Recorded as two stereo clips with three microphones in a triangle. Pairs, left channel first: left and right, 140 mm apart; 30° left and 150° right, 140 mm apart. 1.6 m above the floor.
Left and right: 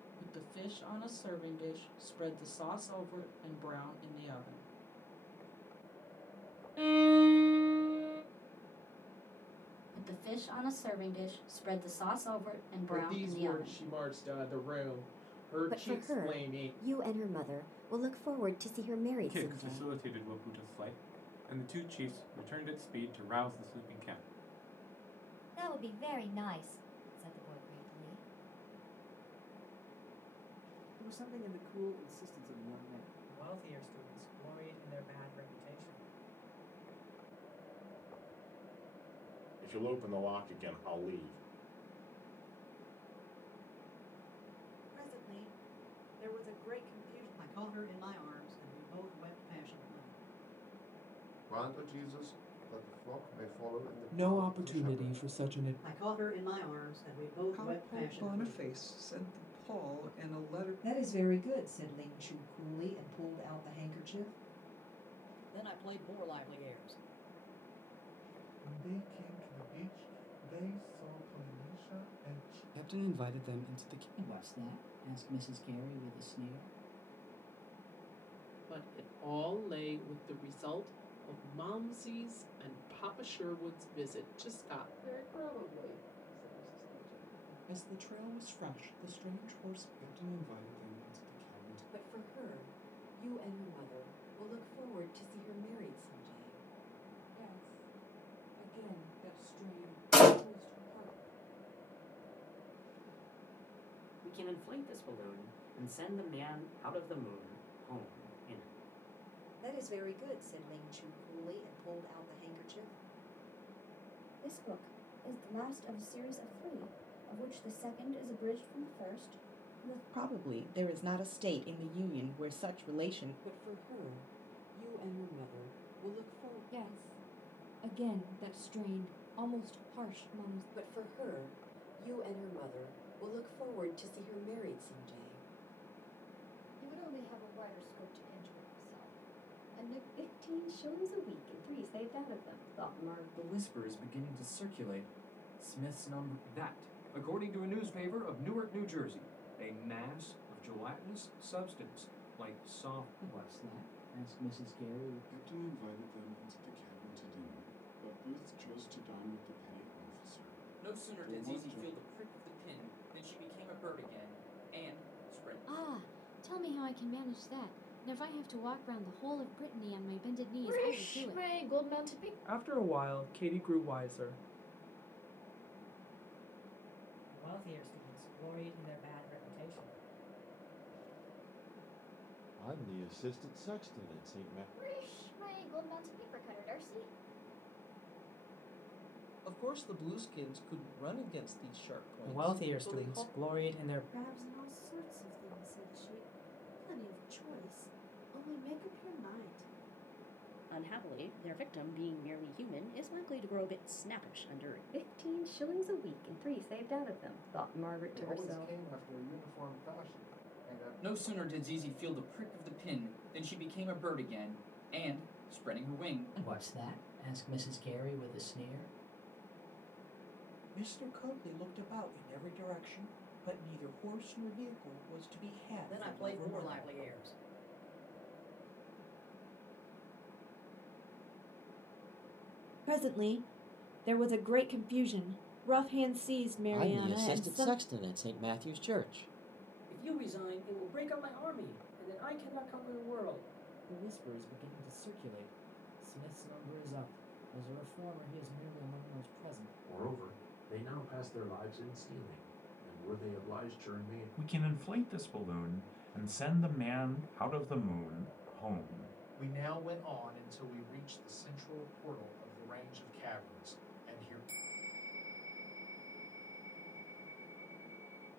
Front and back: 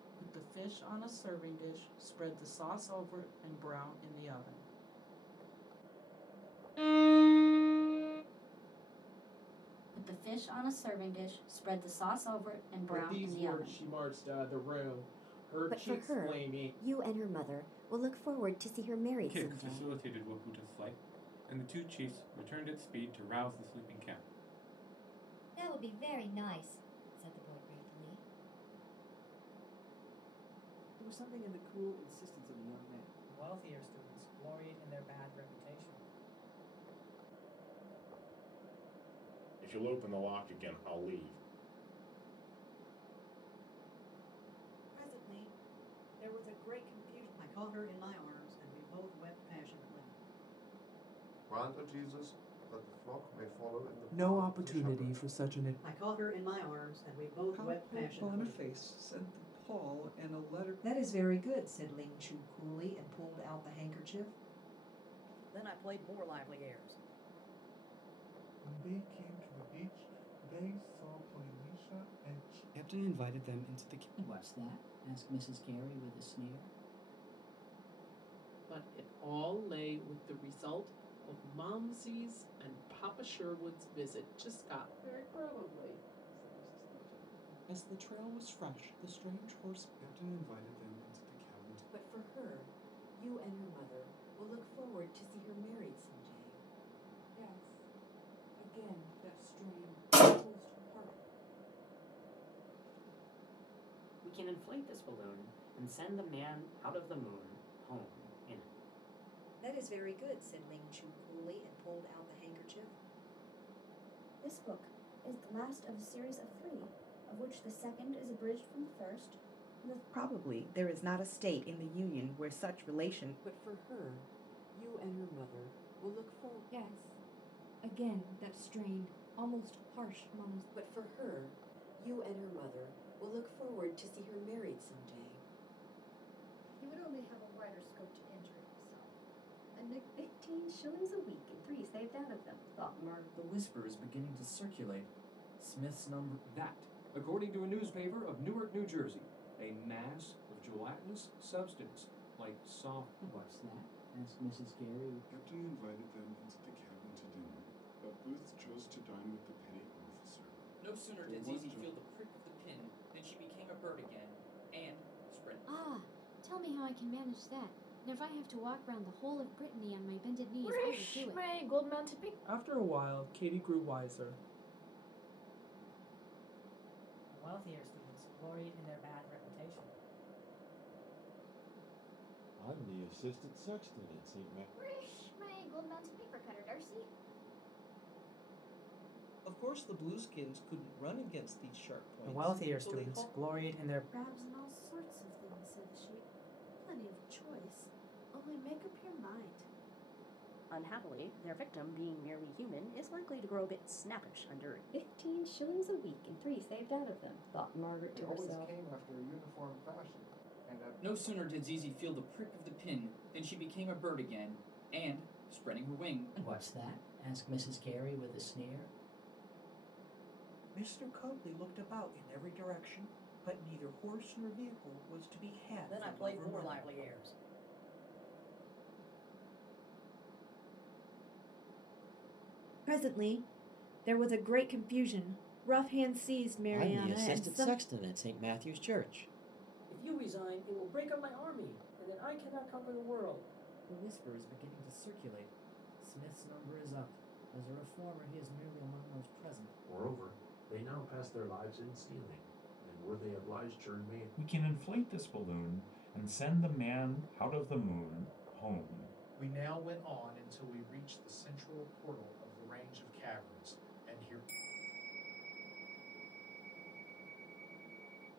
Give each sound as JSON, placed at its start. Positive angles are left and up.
{"t": 0.2, "sound": "a woman speaking", "azimuth_deg": 150, "distance_m": 1.2}
{"t": 6.8, "sound": "a violin", "azimuth_deg": -40, "distance_m": 0.6}
{"t": 9.9, "sound": "a woman speaking", "azimuth_deg": 155, "distance_m": 2.5}
{"t": 12.9, "sound": "a woman speaking", "azimuth_deg": -175, "distance_m": 1.1}
{"t": 15.7, "sound": "a woman speaking", "azimuth_deg": -120, "distance_m": 0.5}
{"t": 19.2, "sound": "a man speaking", "azimuth_deg": -155, "distance_m": 1.7}
{"t": 25.6, "sound": "a woman speaking", "azimuth_deg": 10, "distance_m": 1.0}
{"t": 31.0, "sound": "a man speaking", "azimuth_deg": -155, "distance_m": 1.7}
{"t": 33.3, "sound": "a man speaking", "azimuth_deg": 155, "distance_m": 5.0}
{"t": 39.6, "sound": "a man speaking", "azimuth_deg": -160, "distance_m": 1.4}
{"t": 44.9, "sound": "a woman speaking", "azimuth_deg": 175, "distance_m": 2.5}
{"t": 47.4, "sound": "a man speaking", "azimuth_deg": 150, "distance_m": 4.5}
{"t": 51.5, "sound": "a man speaking", "azimuth_deg": 145, "distance_m": 4.0}
{"t": 54.1, "sound": "a woman speaking", "azimuth_deg": -95, "distance_m": 0.7}
{"t": 55.8, "sound": "a man speaking", "azimuth_deg": 150, "distance_m": 2.0}
{"t": 57.5, "sound": "a woman speaking", "azimuth_deg": 175, "distance_m": 1.6}
{"t": 60.8, "sound": "a woman speaking", "azimuth_deg": 120, "distance_m": 1.8}
{"t": 65.5, "sound": "a man speaking", "azimuth_deg": 140, "distance_m": 0.8}
{"t": 68.6, "sound": "a man speaking", "azimuth_deg": 180, "distance_m": 2.0}
{"t": 72.8, "sound": "a man speaking", "azimuth_deg": -140, "distance_m": 0.6}
{"t": 74.2, "sound": "a man speaking", "azimuth_deg": -95, "distance_m": 1.6}
{"t": 78.7, "sound": "a woman speaking", "azimuth_deg": 160, "distance_m": 2.5}
{"t": 85.0, "sound": "a woman speaking", "azimuth_deg": 170, "distance_m": 2.5}
{"t": 87.7, "sound": "a woman speaking", "azimuth_deg": -110, "distance_m": 0.8}
{"t": 90.0, "sound": "a man speaking", "azimuth_deg": -120, "distance_m": 1.4}
{"t": 91.9, "sound": "a woman speaking", "azimuth_deg": 165, "distance_m": 3.5}
{"t": 97.3, "sound": "a woman speaking", "azimuth_deg": 140, "distance_m": 1.8}
{"t": 100.1, "sound": "a door slam", "azimuth_deg": 175, "distance_m": 2.5}
{"t": 104.2, "sound": "a man speaking", "azimuth_deg": 165, "distance_m": 2.0}
{"t": 109.6, "sound": "a woman speaking", "azimuth_deg": -155, "distance_m": 1.4}
{"t": 114.4, "sound": "a woman speaking", "azimuth_deg": 145, "distance_m": 3.0}
{"t": 120.1, "sound": "a woman speaking", "azimuth_deg": -85, "distance_m": 0.5}
{"t": 123.4, "sound": "a woman speaking", "azimuth_deg": -65, "distance_m": 0.6}
{"t": 126.7, "sound": "a woman speaking", "azimuth_deg": -145, "distance_m": 0.9}
{"t": 130.8, "sound": "a woman speaking", "azimuth_deg": 150, "distance_m": 2.5}
{"t": 136.8, "sound": "a woman speaking", "azimuth_deg": 135, "distance_m": 3.5}
{"t": 140.2, "sound": "a woman speaking", "azimuth_deg": 140, "distance_m": 3.5}
{"t": 143.4, "sound": "a man speaking", "azimuth_deg": 165, "distance_m": 2.0}
{"t": 146.4, "sound": "a man speaking", "azimuth_deg": 170, "distance_m": 1.7}
{"t": 153.2, "sound": "a man speaking", "azimuth_deg": 175, "distance_m": 1.4}
{"t": 155.3, "sound": "a man speaking", "azimuth_deg": 140, "distance_m": 4.5}
{"t": 160.8, "sound": "a man speaking", "azimuth_deg": -160, "distance_m": 1.5}
{"t": 165.7, "sound": "a woman speaking", "azimuth_deg": 150, "distance_m": 0.7}
{"t": 170.6, "sound": "a woman speaking", "azimuth_deg": 105, "distance_m": 1.0}
{"t": 172.4, "sound": "a woman speaking", "azimuth_deg": 170, "distance_m": 0.9}
{"t": 177.3, "sound": "a man speaking", "azimuth_deg": 115, "distance_m": 1.2}
{"t": 182.6, "sound": "a man speaking", "azimuth_deg": 180, "distance_m": 0.6}
{"t": 184.8, "sound": "a woman speaking", "azimuth_deg": 150, "distance_m": 2.5}
{"t": 189.4, "sound": "a woman speaking", "azimuth_deg": 40, "distance_m": 0.8}
{"t": 192.2, "sound": "a man speaking", "azimuth_deg": 145, "distance_m": 0.7}
{"t": 194.1, "sound": "a woman speaking", "azimuth_deg": 135, "distance_m": 3.0}
{"t": 200.7, "sound": "a woman speaking", "azimuth_deg": 100, "distance_m": 0.6}
{"t": 204.9, "sound": "a woman speaking", "azimuth_deg": -10, "distance_m": 0.9}
{"t": 208.1, "sound": "a man speaking", "azimuth_deg": 155, "distance_m": 3.5}
{"t": 211.0, "sound": "a man speaking", "azimuth_deg": -170, "distance_m": 1.9}
{"t": 216.3, "sound": "a man speaking", "azimuth_deg": 150, "distance_m": 4.0}
{"t": 220.7, "sound": "a man speaking", "azimuth_deg": 140, "distance_m": 2.0}
{"t": 225.9, "sound": "a man speaking", "azimuth_deg": 165, "distance_m": 3.0}
{"t": 232.9, "sound": "a woman speaking", "azimuth_deg": -135, "distance_m": 0.7}
{"t": 236.7, "sound": "a man speaking", "azimuth_deg": -145, "distance_m": 0.5}
{"t": 239.9, "sound": "a man speaking", "azimuth_deg": 155, "distance_m": 2.0}
{"t": 243.9, "sound": "a man speaking", "azimuth_deg": -130, "distance_m": 0.6}
{"t": 249.9, "sound": "a man speaking", "azimuth_deg": 155, "distance_m": 2.0}
{"t": 254.4, "sound": "a man speaking", "azimuth_deg": 20, "distance_m": 1.0}
{"t": 259.4, "sound": "a man speaking", "azimuth_deg": 155, "distance_m": 5.0}
{"t": 264.5, "sound": "a bell", "azimuth_deg": 135, "distance_m": 2.5}